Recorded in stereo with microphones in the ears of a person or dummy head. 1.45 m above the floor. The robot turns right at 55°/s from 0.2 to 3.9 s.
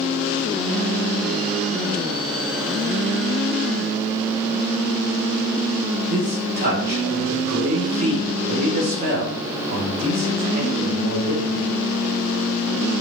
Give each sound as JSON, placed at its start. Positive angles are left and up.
{"t": 6.1, "sound": "a man speaking", "side_deg": -45, "distance_m": 4.5}